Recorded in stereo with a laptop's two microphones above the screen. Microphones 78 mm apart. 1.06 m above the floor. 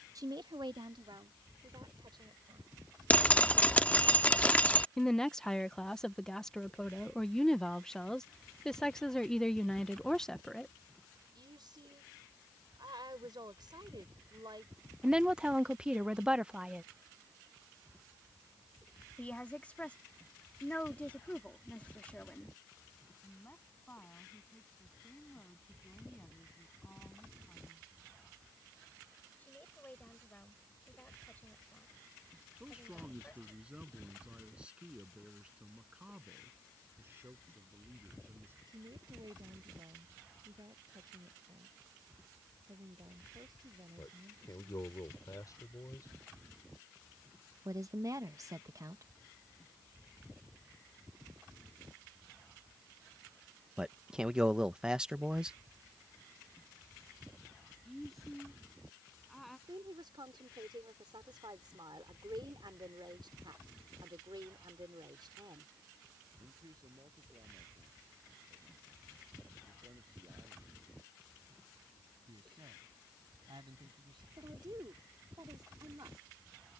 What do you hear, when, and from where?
0.1 s a woman speaking: 50° right (ahead or behind); by 2.7 s 85° right
3.1 s dripping: 20° left (ahead or behind)
5.0 s a woman speaking: 5° left (ahead or behind)
11.3 s a woman speaking: 75° right (ahead or behind)
15.0 s a woman speaking: 10° right (ahead or behind)
19.2 s a woman speaking: 15° left (ahead or behind)
23.2 s a woman speaking: 25° left (ahead or behind)
29.4 s a woman speaking: 20° left (ahead or behind)
32.5 s a man speaking: 15° right (ahead or behind)
37.0 s a man speaking: 30° right (ahead or behind)
38.6 s a woman speaking: 65° right (ahead or behind)
44.0 s a man speaking: 55° left (ahead or behind)
47.6 s a woman speaking: 50° right (ahead or behind)
53.8 s a man speaking: 10° right (ahead or behind)
57.9 s a woman speaking: 5° left (ahead or behind)
59.7 s a woman speaking: 80° right
66.4 s a man speaking: 60° right (ahead or behind)
72.3 s a man speaking: 85° right
74.4 s a woman speaking: 65° right (ahead or behind)